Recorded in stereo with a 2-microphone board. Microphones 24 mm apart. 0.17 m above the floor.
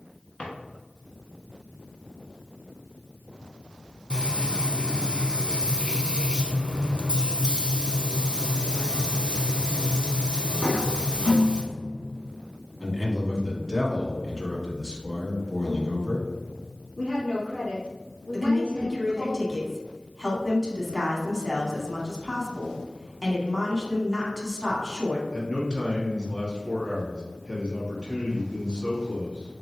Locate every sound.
0.4 s a drawer: 45° left (ahead or behind), 1.2 m
4.1 s frying: 30° right (ahead or behind), 0.7 m
10.6 s a toilet flushing: 25° left (ahead or behind), 1.5 m
12.8 s a man speaking: 15° left (ahead or behind), 1.0 m
17.0 s a woman speaking: 30° left (ahead or behind), 1.9 m
18.3 s a woman speaking: 5° left (ahead or behind), 1.0 m
25.3 s a man speaking: 30° left (ahead or behind), 1.3 m